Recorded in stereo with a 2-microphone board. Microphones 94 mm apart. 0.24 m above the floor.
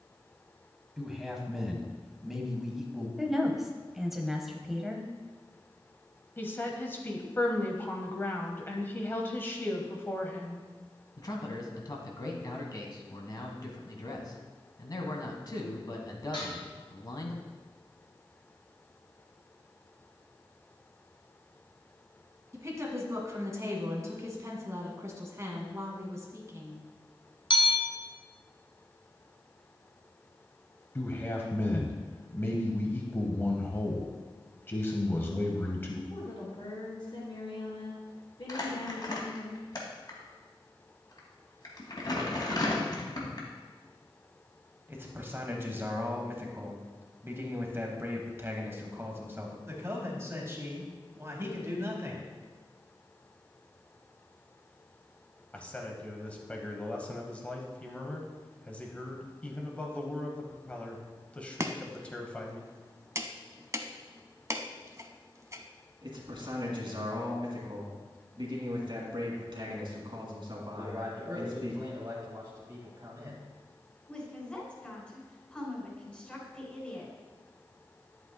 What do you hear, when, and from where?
1.0 s a man speaking: 5° right (ahead or behind), 1.3 m
3.2 s a woman speaking: 5° right (ahead or behind), 0.9 m
6.4 s a woman speaking: 20° left (ahead or behind), 0.9 m
11.2 s a man speaking: 45° left (ahead or behind), 1.4 m
16.3 s dishes clattering: 55° left (ahead or behind), 2 m
22.5 s a woman speaking: 30° right (ahead or behind), 1.7 m
27.5 s a bell: 60° left (ahead or behind), 0.9 m
30.9 s a man speaking: 20° left (ahead or behind), 1.0 m
36.1 s a woman speaking: 55° left (ahead or behind), 3.5 m
38.5 s crumpling: 45° left (ahead or behind), 1.6 m
44.9 s a man speaking: 25° right (ahead or behind), 1.1 m
49.6 s a man speaking: 30° right (ahead or behind), 1.6 m
55.5 s a man speaking: 15° left (ahead or behind), 1.0 m
61.6 s chopping: 35° right (ahead or behind), 0.6 m
66.0 s a man speaking: 60° right (ahead or behind), 2 m
70.8 s a man speaking: 40° right (ahead or behind), 1.4 m
74.1 s a woman speaking: 15° left (ahead or behind), 3 m